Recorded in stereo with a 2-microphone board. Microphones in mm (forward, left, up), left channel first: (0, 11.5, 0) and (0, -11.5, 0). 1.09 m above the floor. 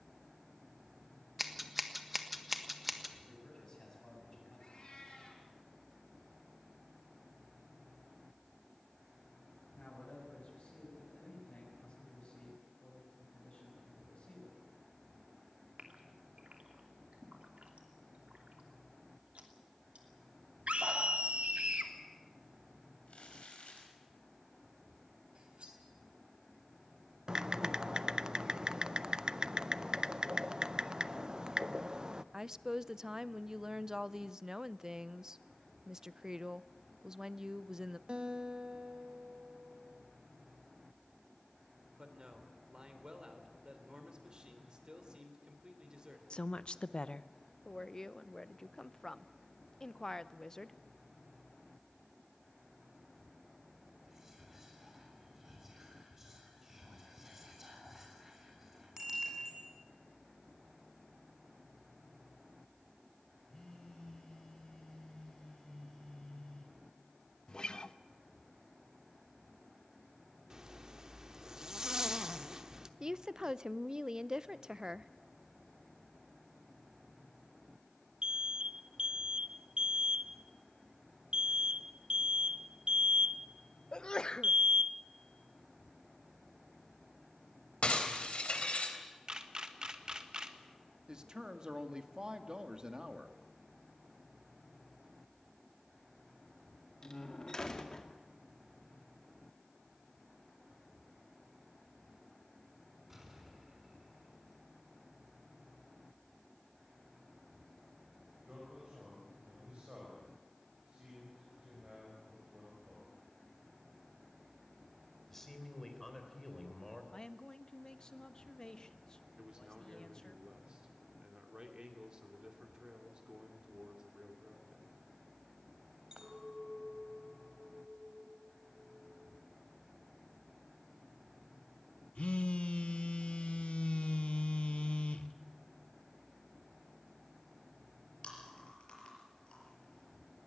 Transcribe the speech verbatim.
Now, whatever is received, if anything, must be received according to the condition of the receiver. I suppose the time when you learned all these knowin' things, Mister Creedle, was when you was in the... But no, lying well out, that enormous machine still seemed completely deserted. So much the better. Who are you, and where did you come from? Inquired the wizard. You suppose him really indifferent to her? His terms are only five dollars an hour. Doctor John, on his side, seemed to have but one thought. The seemingly unappealing Mark. I am going to make some observations. It was, was now getting due west, and at right angles to the different trails going towards the Rio Grande.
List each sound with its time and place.
1.4 s scissors: 5° right (ahead or behind), 1.6 m
3.2 s a man speaking: 40° left (ahead or behind), 8 m
4.6 s a cat meowing: 40° left (ahead or behind), 6.5 m
9.7 s a man speaking: 85° left, 6 m
15.8 s a gasp: 80° right, 2.5 m
20.7 s a scream: 80° right, 1.7 m
23.1 s crumpling: 75° left (ahead or behind), 5 m
25.4 s cutlery clinking: 60° right (ahead or behind), 3.5 m
27.3 s typing on a keyboard: 35° right (ahead or behind), 0.5 m
32.3 s a woman speaking: 35° right (ahead or behind), 0.5 m
38.1 s a guitar: 60° right (ahead or behind), 1.7 m
42.0 s a man speaking: 45° right (ahead or behind), 3 m
46.3 s a woman speaking: 55° left (ahead or behind), 0.7 m
47.6 s a woman speaking: 20° left (ahead or behind), 0.6 m
54.0 s whispering: 15° right (ahead or behind), 7 m
59.0 s a bicycle bell: 20° right (ahead or behind), 7 m
63.5 s a phone buzzing: 20° left (ahead or behind), 6 m
67.5 s a guitar: 45° left (ahead or behind), 0.6 m
70.5 s a zipper: 30° right (ahead or behind), 1.0 m
73.0 s a woman speaking: 40° right (ahead or behind), 0.6 m
78.2 s an alarm: 50° right (ahead or behind), 0.6 m
83.9 s a sneeze: 35° left (ahead or behind), 0.5 m
87.8 s breaking glass: 60° left (ahead or behind), 3 m
89.3 s a camera shutter: 40° right (ahead or behind), 1.5 m
91.1 s a man speaking: 40° right (ahead or behind), 1.7 m
97.0 s a door slam: 35° left (ahead or behind), 2.0 m
103.1 s an explosion: 20° right (ahead or behind), 6 m
108.4 s a man speaking: 55° right (ahead or behind), 6.5 m
115.3 s a man speaking: 20° left (ahead or behind), 3.5 m
117.1 s a man speaking: 35° left (ahead or behind), 1.3 m
119.4 s a man speaking: 50° right (ahead or behind), 2.5 m
126.1 s a clink: 40° right (ahead or behind), 3 m
132.2 s a phone buzzing: 85° left, 1.2 m
138.2 s chewing: 65° left (ahead or behind), 6 m